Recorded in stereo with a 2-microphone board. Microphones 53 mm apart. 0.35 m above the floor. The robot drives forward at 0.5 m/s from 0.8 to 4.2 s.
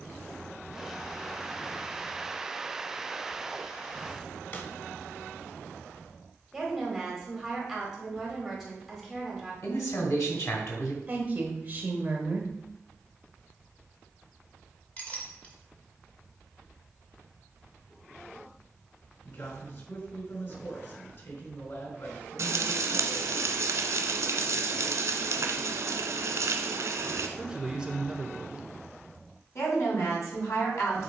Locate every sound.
4.5 s a snare drum: 40° left (ahead or behind), 1.0 m
6.5 s a woman speaking: centre (ahead or behind), 1.6 m
9.6 s a man speaking: 70° left (ahead or behind), 2 m
11.1 s a woman speaking: 25° right (ahead or behind), 1.5 m
15.0 s a clink: 25° left (ahead or behind), 1.3 m
19.2 s a man speaking: 45° left (ahead or behind), 2 m
22.4 s frying: 65° right (ahead or behind), 0.8 m
27.4 s a man speaking: 15° right (ahead or behind), 0.9 m
29.6 s a woman speaking: 60° left (ahead or behind), 2.5 m